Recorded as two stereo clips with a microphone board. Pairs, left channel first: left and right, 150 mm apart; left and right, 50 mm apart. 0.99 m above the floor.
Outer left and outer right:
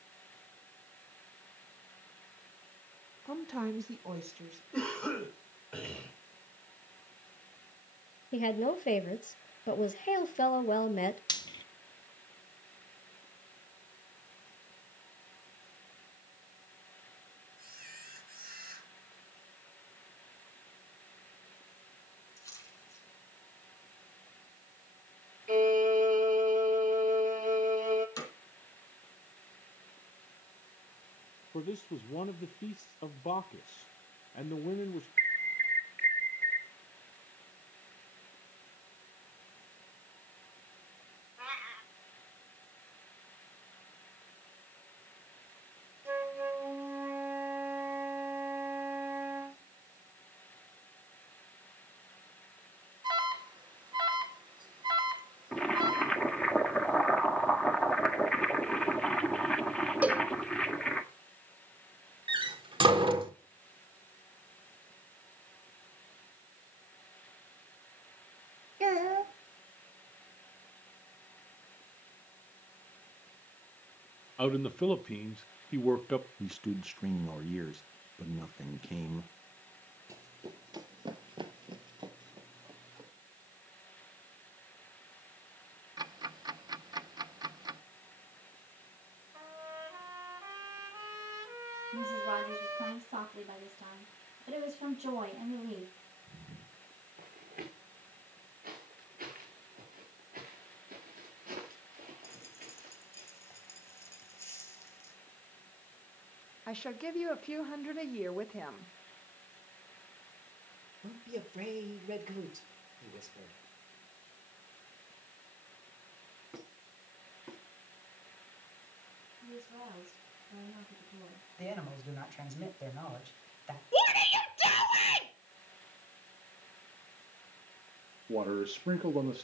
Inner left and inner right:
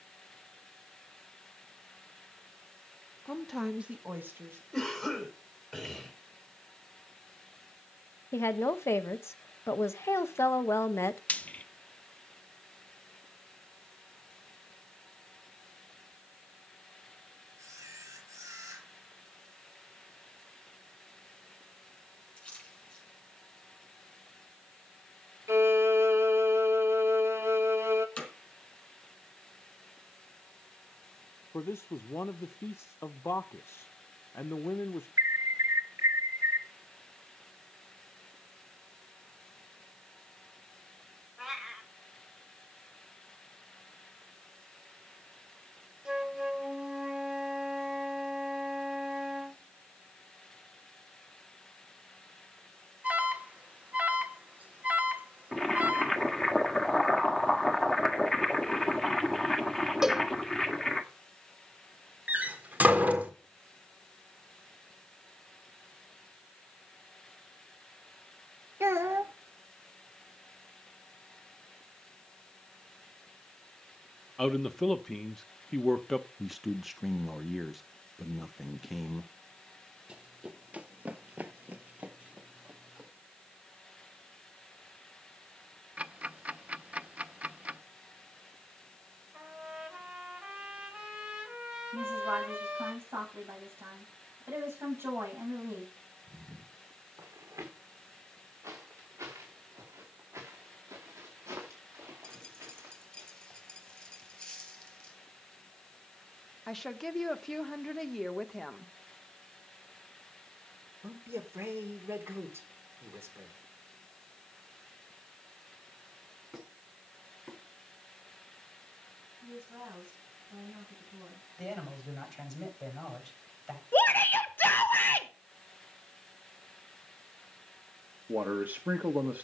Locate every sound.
3.2 s a woman speaking: 25° left (ahead or behind), 0.9 m; by 4.6 s 50° right (ahead or behind), 1.8 m
4.7 s a cough: 5° left (ahead or behind), 4 m
8.3 s a woman speaking: 60° left (ahead or behind), 0.8 m
11.3 s frying: 30° left (ahead or behind), 0.6 m
17.6 s a camera shutter: 80° right, 5.5 m
22.4 s a splash: 20° left (ahead or behind), 5.5 m
25.5 s a violin: 60° right (ahead or behind), 1.3 m
28.2 s hammering: 25° left (ahead or behind), 4.5 m
31.5 s a man speaking: 50° left (ahead or behind), 0.5 m
35.2 s an alarm: 70° right (ahead or behind), 1.7 m
41.4 s a cat meowing: 5° right (ahead or behind), 2.5 m
46.0 s a flute: 15° right (ahead or behind), 0.7 m
53.0 s an alarm: 30° right (ahead or behind), 1.4 m
55.5 s boiling: 5° left (ahead or behind), 1.5 m
60.0 s a cowbell: 10° right (ahead or behind), 0.5 m
62.3 s a door slam: 35° right (ahead or behind), 1.5 m
68.8 s a child speaking: 55° right (ahead or behind), 0.6 m
74.4 s a man speaking: 5° left (ahead or behind), 0.8 m
76.4 s a man speaking: 5° right (ahead or behind), 0.6 m
80.1 s running footsteps: 20° right (ahead or behind), 1.5 m
86.0 s ticking: 25° right (ahead or behind), 0.5 m
89.3 s a trumpet: 20° right (ahead or behind), 3.5 m
91.9 s a woman speaking: 50° right (ahead or behind), 7.5 m
96.3 s footsteps: 75° right (ahead or behind), 3.5 m; by 103.2 s 60° right (ahead or behind), 8 m
102.2 s a dropped coin: 15° left (ahead or behind), 2.5 m
106.7 s a woman speaking: 5° left (ahead or behind), 1.2 m
111.0 s a man speaking: 60° right (ahead or behind), 3.5 m
116.5 s a squeak: 5° right (ahead or behind), 6 m
119.4 s a woman speaking: 45° right (ahead or behind), 7 m
121.6 s a man speaking: 5° left (ahead or behind), 5.5 m
123.9 s a shout: 40° left (ahead or behind), 1.1 m
128.3 s a man speaking: 45° right (ahead or behind), 1.1 m